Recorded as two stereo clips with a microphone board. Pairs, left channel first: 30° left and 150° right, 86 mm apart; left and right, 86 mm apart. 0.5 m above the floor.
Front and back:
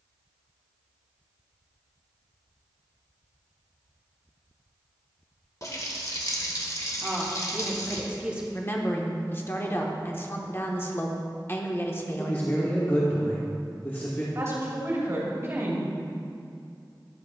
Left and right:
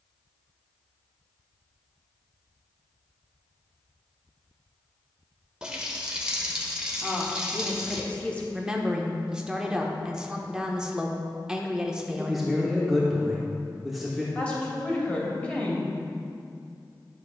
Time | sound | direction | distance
5.6 | a running tap | 10° right | 1.0 m
7.0 | a woman speaking | 150° left | 1.1 m
8.5 | a woman speaking | 15° right | 0.9 m
12.2 | a man speaking | 5° right | 1.1 m
14.3 | a woman speaking | 160° left | 2.5 m